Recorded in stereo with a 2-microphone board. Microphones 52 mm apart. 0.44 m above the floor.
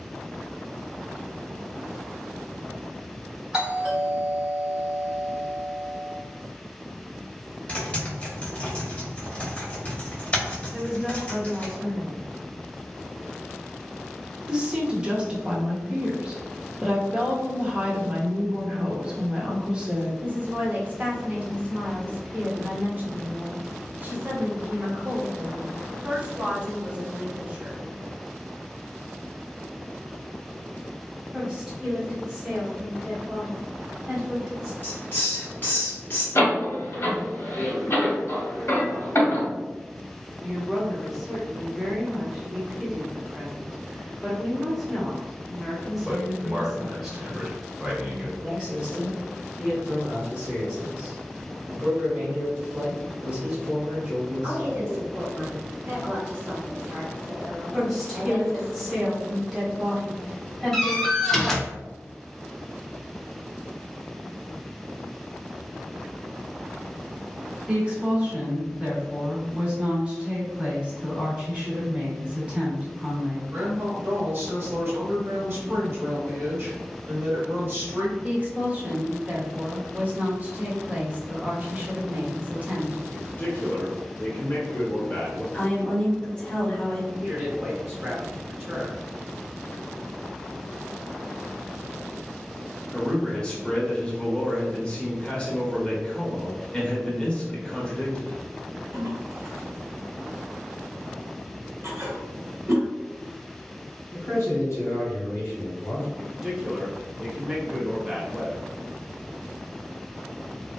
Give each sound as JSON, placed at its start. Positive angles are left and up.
{"t": 3.5, "sound": "a doorbell", "side_deg": -15, "distance_m": 1.5}
{"t": 7.7, "sound": "typing on a keyboard", "side_deg": 25, "distance_m": 1.8}
{"t": 10.7, "sound": "a woman speaking", "side_deg": -15, "distance_m": 0.7}
{"t": 14.5, "sound": "a woman speaking", "side_deg": -20, "distance_m": 0.8}
{"t": 20.2, "sound": "a woman speaking", "side_deg": -35, "distance_m": 0.9}
{"t": 25.9, "sound": "a woman speaking", "side_deg": -25, "distance_m": 0.9}
{"t": 31.3, "sound": "a woman speaking", "side_deg": -20, "distance_m": 1.3}
{"t": 34.8, "sound": "a hiss", "side_deg": 35, "distance_m": 1.6}
{"t": 36.4, "sound": "a door slam", "side_deg": 50, "distance_m": 1.2}
{"t": 40.4, "sound": "a woman speaking", "side_deg": -5, "distance_m": 0.7}
{"t": 46.0, "sound": "a man speaking", "side_deg": -5, "distance_m": 1.0}
{"t": 48.4, "sound": "a man speaking", "side_deg": -25, "distance_m": 1.5}
{"t": 54.4, "sound": "a woman speaking", "side_deg": -40, "distance_m": 1.8}
{"t": 57.7, "sound": "a woman speaking", "side_deg": 0, "distance_m": 1.3}
{"t": 60.7, "sound": "a door slam", "side_deg": 5, "distance_m": 0.6}
{"t": 67.7, "sound": "a woman speaking", "side_deg": -20, "distance_m": 1.7}
{"t": 73.5, "sound": "a woman speaking", "side_deg": -50, "distance_m": 1.4}
{"t": 78.2, "sound": "a woman speaking", "side_deg": -30, "distance_m": 0.8}
{"t": 83.1, "sound": "a man speaking", "side_deg": 30, "distance_m": 0.9}
{"t": 85.5, "sound": "a woman speaking", "side_deg": 15, "distance_m": 1.2}
{"t": 87.2, "sound": "a man speaking", "side_deg": -25, "distance_m": 1.2}
{"t": 92.9, "sound": "a man speaking", "side_deg": 20, "distance_m": 1.1}
{"t": 98.9, "sound": "a toilet flushing", "side_deg": -55, "distance_m": 1.4}
{"t": 104.1, "sound": "a man speaking", "side_deg": 50, "distance_m": 1.6}
{"t": 106.2, "sound": "a man speaking", "side_deg": -15, "distance_m": 0.8}